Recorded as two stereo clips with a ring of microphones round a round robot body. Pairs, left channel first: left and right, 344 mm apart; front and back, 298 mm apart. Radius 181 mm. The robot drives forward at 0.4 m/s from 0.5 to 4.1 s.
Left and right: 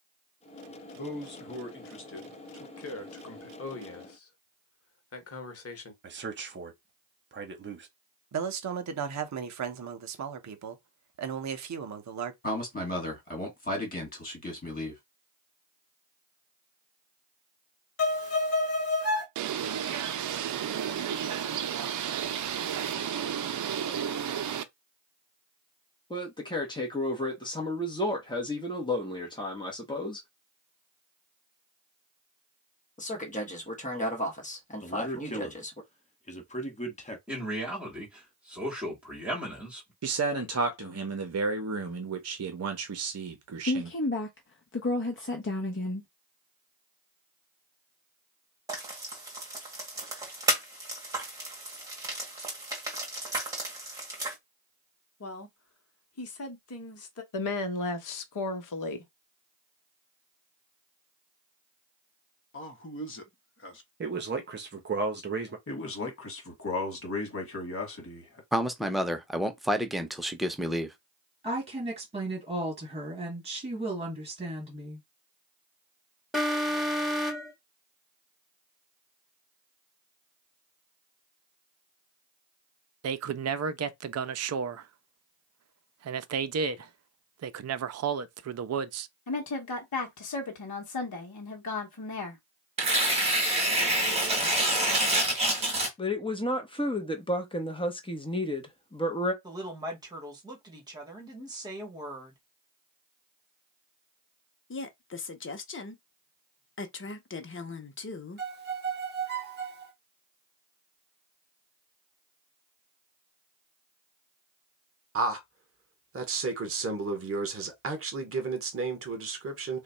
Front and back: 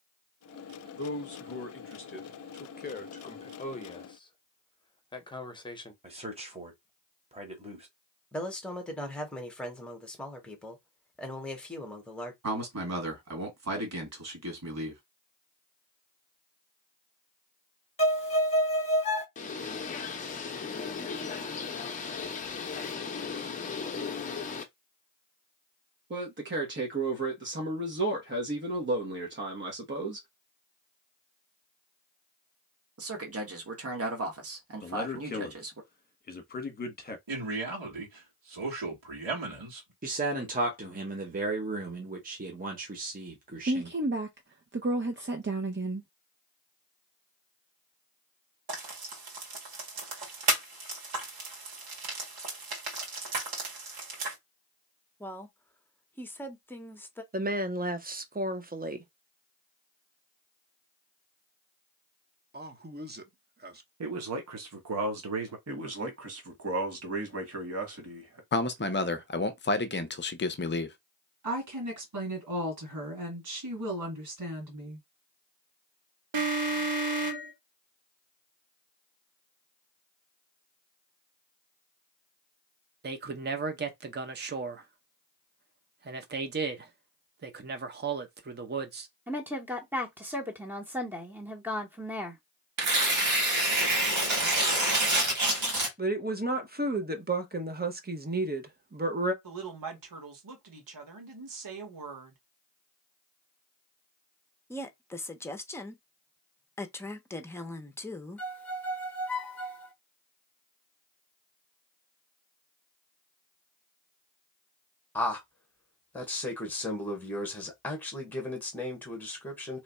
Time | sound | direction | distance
0.9 | a man speaking | 30° left | 1.8 m
3.6 | a man speaking | 55° left | 1.2 m
6.0 | a man speaking | 125° right | 1.1 m
8.3 | a man speaking | 85° right | 0.9 m
12.4 | a man speaking | 155° left | 2.5 m
18.0 | a violin | 65° left | 1.3 m
19.4 | a bird | 60° right | 0.5 m
26.1 | a man speaking | 160° left | 1.1 m
33.0 | a man speaking | 155° left | 1.5 m
34.8 | a man speaking | 35° left | 1.2 m
37.3 | a man speaking | 175° right | 1.8 m
40.0 | a man speaking | 125° right | 0.7 m
43.7 | a woman speaking | 135° left | 0.7 m
48.7 | frying | 170° right | 1.6 m
55.2 | a woman speaking | 80° left | 1.0 m
57.3 | a woman speaking | 120° left | 0.9 m
62.5 | a man speaking | 135° left | 1.1 m
64.0 | a man speaking | 150° right | 0.8 m
65.7 | a man speaking | 140° left | 1.7 m
68.5 | a man speaking | straight ahead | 0.6 m
71.4 | a woman speaking | 165° right | 2.5 m
76.3 | an alarm | straight behind | 1.9 m
83.0 | a man speaking | 130° right | 0.5 m
89.3 | a woman speaking | 100° left | 1.0 m
92.8 | tearing paper | 160° right | 0.9 m
96.0 | a woman speaking | 155° left | 0.8 m
99.4 | a woman speaking | 170° right | 1.5 m
104.7 | a woman speaking | 75° left | 0.9 m
108.4 | a violin | 80° right | 1.0 m
115.2 | a man speaking | 80° right | 1.2 m